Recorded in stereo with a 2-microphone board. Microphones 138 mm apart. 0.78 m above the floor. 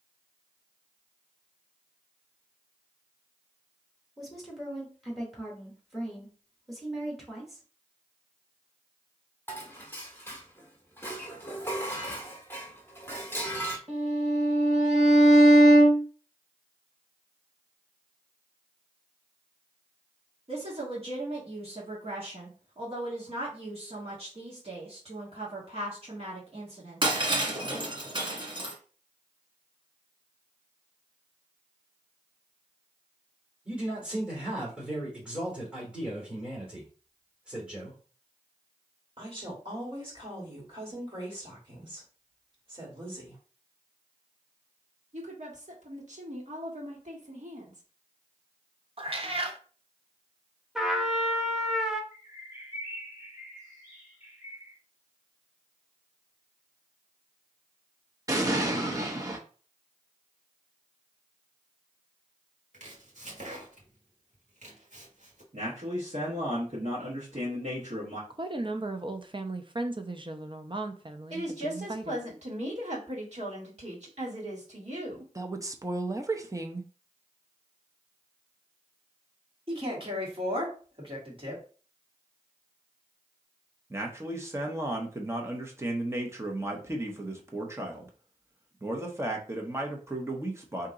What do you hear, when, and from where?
4.2 s a woman speaking: centre (ahead or behind), 1.4 m
9.5 s dishes clattering: 15° left (ahead or behind), 1.0 m
13.9 s a violin: 60° right (ahead or behind), 1.2 m
20.5 s a woman speaking: 45° right (ahead or behind), 1.4 m
27.0 s breaking glass: 40° right (ahead or behind), 1.4 m
33.6 s a man speaking: 10° right (ahead or behind), 2 m
39.2 s a woman speaking: 40° right (ahead or behind), 2.5 m
45.1 s a woman speaking: 65° right (ahead or behind), 1.6 m
49.0 s a cat meowing: 45° right (ahead or behind), 0.6 m
50.8 s a trumpet: centre (ahead or behind), 0.8 m
52.1 s a bird: 20° right (ahead or behind), 2 m
58.3 s an explosion: 25° right (ahead or behind), 0.8 m
62.7 s chopping: 65° right (ahead or behind), 1.5 m
65.5 s a man speaking: 60° right (ahead or behind), 1.4 m
68.3 s a woman speaking: 40° right (ahead or behind), 0.6 m
71.3 s a woman speaking: 65° right (ahead or behind), 1.9 m
75.3 s a woman speaking: 25° right (ahead or behind), 0.6 m
79.7 s a man speaking: 40° right (ahead or behind), 2 m
83.9 s a man speaking: 20° right (ahead or behind), 0.9 m